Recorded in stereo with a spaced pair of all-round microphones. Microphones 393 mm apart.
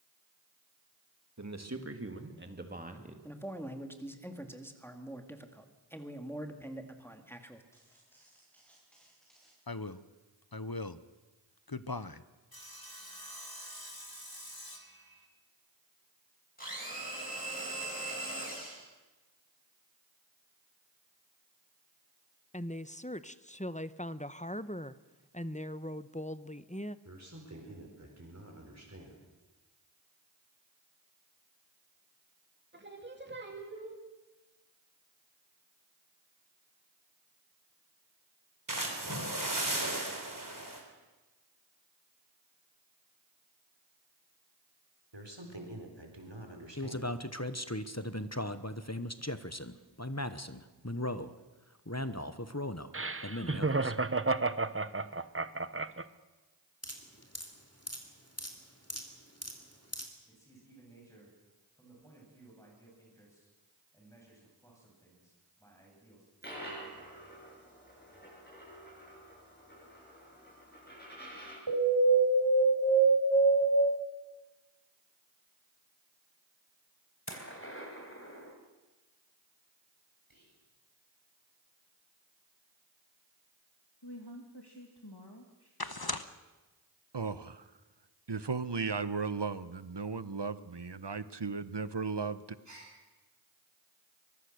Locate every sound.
1.4 s a man speaking: 45° right (ahead or behind), 1.8 m; by 3.1 s 15° right (ahead or behind), 2.5 m
3.2 s a man speaking: 5° left (ahead or behind), 2 m
7.7 s footsteps: 5° left (ahead or behind), 9.5 m; by 9.6 s centre (ahead or behind), 10 m
9.7 s a man speaking: 60° left (ahead or behind), 0.8 m
12.5 s sawing: 60° left (ahead or behind), 2.5 m
16.6 s a blender: 20° left (ahead or behind), 8 m
22.5 s a woman speaking: 15° left (ahead or behind), 0.7 m
27.1 s a man speaking: 40° right (ahead or behind), 5 m
32.7 s singing: 25° right (ahead or behind), 2.5 m
38.7 s a splash: 50° right (ahead or behind), 4.5 m
45.1 s a man speaking: 90° right, 4 m
46.8 s a man speaking: 40° left (ahead or behind), 1.1 m
52.9 s laughter: 30° right (ahead or behind), 0.9 m
56.8 s dripping: 35° left (ahead or behind), 3 m
60.2 s a man speaking: 5° left (ahead or behind), 9 m
66.4 s a dropped coin: 25° left (ahead or behind), 8 m
71.7 s an alarm: 75° right (ahead or behind), 6 m
77.3 s a gunshot: 30° left (ahead or behind), 3.5 m
80.3 s whispering: 50° right (ahead or behind), 6 m
84.0 s a woman speaking: 70° left (ahead or behind), 2 m
85.8 s tearing paper: 60° left (ahead or behind), 0.9 m
87.1 s a man speaking: 75° right (ahead or behind), 1.0 m
92.7 s a gasp: 40° right (ahead or behind), 10 m